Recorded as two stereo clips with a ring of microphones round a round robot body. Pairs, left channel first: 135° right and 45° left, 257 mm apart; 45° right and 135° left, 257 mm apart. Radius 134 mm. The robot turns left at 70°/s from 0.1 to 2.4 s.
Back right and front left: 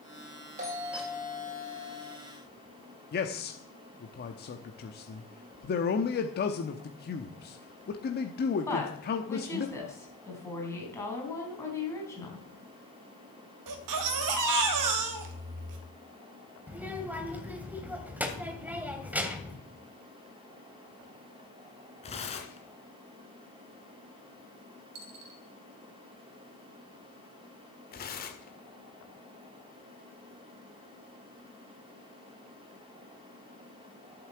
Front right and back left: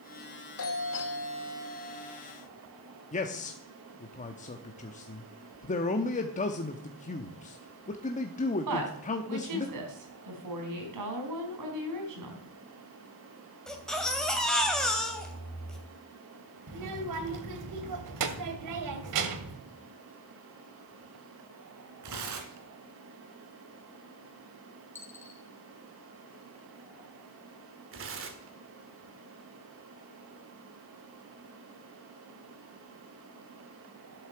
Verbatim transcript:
Yes, replied Sarka tersely. There are only a dozen of the cubes. What can they do with but, countless... Which is this? The forty-eight dollar one or the original? No one, because we got so play eggs.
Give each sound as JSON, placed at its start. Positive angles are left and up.
{"t": 0.6, "sound": "a doorbell", "azimuth_deg": -15, "distance_m": 4.0}
{"t": 3.1, "sound": "a man speaking", "azimuth_deg": -100, "distance_m": 1.0}
{"t": 8.7, "sound": "a woman speaking", "azimuth_deg": 145, "distance_m": 4.5}
{"t": 13.7, "sound": "a baby crying", "azimuth_deg": 40, "distance_m": 2.0}
{"t": 16.7, "sound": "a child speaking", "azimuth_deg": 130, "distance_m": 2.5}
{"t": 22.0, "sound": "tearing paper", "azimuth_deg": 160, "distance_m": 2.5}
{"t": 24.9, "sound": "a dropped coin", "azimuth_deg": 35, "distance_m": 2.5}
{"t": 27.9, "sound": "tearing paper", "azimuth_deg": 170, "distance_m": 2.0}